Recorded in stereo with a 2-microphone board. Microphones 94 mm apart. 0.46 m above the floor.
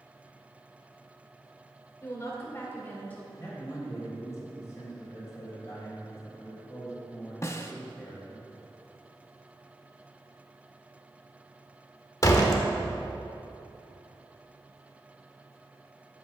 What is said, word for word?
He will not come back again until that one day we will be sent to the for the dying and we will more take care of it.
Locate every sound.
2.0 s a woman speaking: 35° left (ahead or behind), 1.8 m; by 3.3 s 15° left (ahead or behind), 1.5 m
3.4 s a man speaking: 30° left (ahead or behind), 3 m
7.4 s a snare drum: 30° left (ahead or behind), 0.5 m
12.2 s a door slam: 35° left (ahead or behind), 0.8 m